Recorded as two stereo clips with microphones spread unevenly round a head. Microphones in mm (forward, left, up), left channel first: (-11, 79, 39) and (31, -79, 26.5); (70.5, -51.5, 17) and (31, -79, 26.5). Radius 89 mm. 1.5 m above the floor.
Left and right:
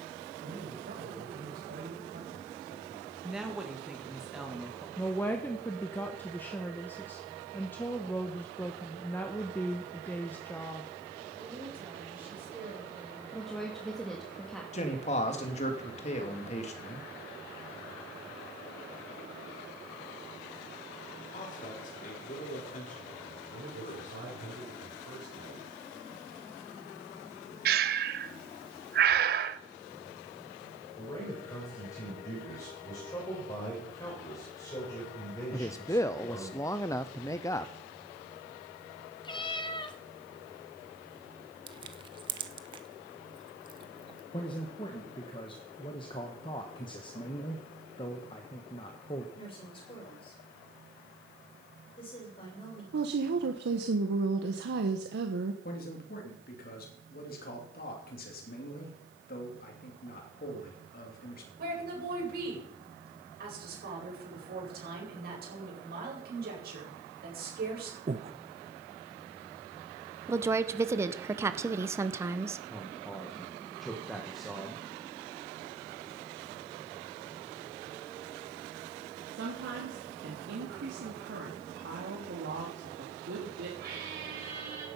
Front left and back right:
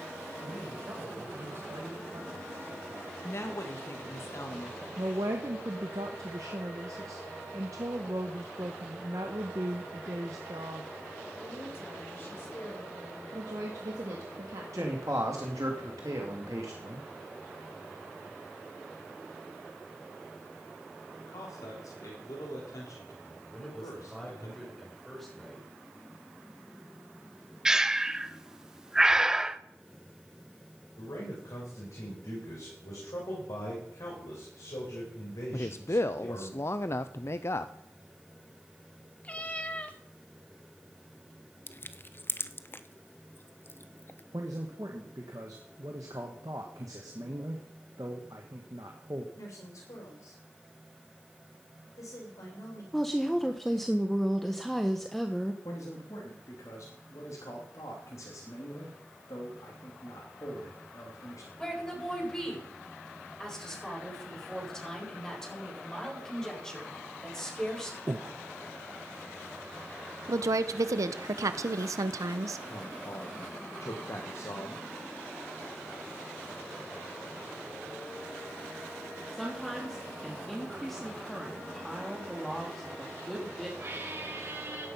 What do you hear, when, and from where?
0.4 s a man speaking: 115° right, 6 m
3.2 s a woman speaking: 10° left, 2.5 m
5.0 s a woman speaking: 175° right, 1.0 m
11.3 s a woman speaking: 5° left, 9.5 m
13.3 s a woman speaking: 170° right, 1.8 m
14.7 s a man speaking: 155° left, 2 m
21.2 s a man speaking: 60° left, 3.5 m
23.5 s a man speaking: 50° right, 6 m
27.6 s breathing: 85° right, 0.7 m
31.0 s a man speaking: 35° left, 5.5 m
35.5 s a man speaking: 30° left, 0.6 m
39.2 s a cat meowing: 105° left, 0.7 m
41.7 s crushing: 10° right, 1.0 m
44.3 s a man speaking: 165° left, 1.2 m
49.4 s a woman speaking: 45° left, 6 m
52.9 s a woman speaking: 55° right, 1.2 m
55.6 s a man speaking: 70° left, 3 m
61.6 s a woman speaking: 40° right, 8 m
68.1 s breathing: 125° right, 0.8 m
70.3 s a woman speaking: 150° right, 0.9 m
72.7 s a man speaking: 15° left, 1.9 m
79.3 s a woman speaking: 55° right, 2.5 m
83.8 s a squeak: 115° right, 5 m